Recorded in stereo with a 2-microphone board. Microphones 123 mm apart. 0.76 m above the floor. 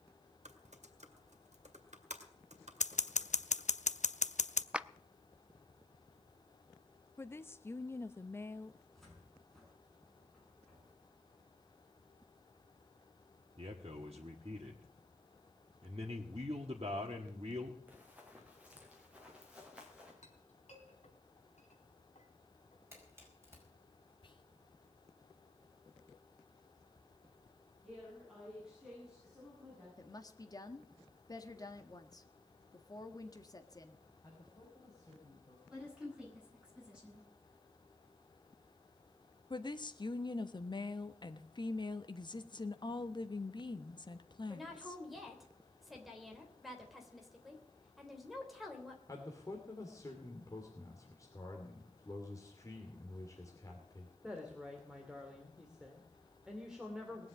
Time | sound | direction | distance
0.5 | typing on a keyboard | 70° right (ahead or behind) | 2 m
2.8 | scissors | 75° left (ahead or behind) | 0.7 m
4.7 | a clap | 10° right (ahead or behind) | 0.5 m
7.2 | a woman speaking | 20° left (ahead or behind) | 0.5 m
8.9 | a cupboard door | centre (ahead or behind) | 6 m
13.6 | a man speaking | 50° right (ahead or behind) | 1.5 m
17.9 | running footsteps | 15° right (ahead or behind) | 3 m
20.2 | a clink | 70° left (ahead or behind) | 4 m
22.9 | a camera shutter | 20° right (ahead or behind) | 5.5 m
24.2 | whispering | 40° left (ahead or behind) | 2 m
27.8 | a woman speaking | 5° right (ahead or behind) | 8 m
30.0 | a woman speaking | 30° left (ahead or behind) | 1.6 m
34.2 | a man speaking | 25° left (ahead or behind) | 5.5 m
35.7 | a woman speaking | 10° right (ahead or behind) | 10 m
39.5 | a woman speaking | 40° left (ahead or behind) | 1.0 m
44.5 | a woman speaking | centre (ahead or behind) | 3.5 m
49.1 | a man speaking | 25° left (ahead or behind) | 2.5 m
54.2 | a woman speaking | 5° right (ahead or behind) | 2.5 m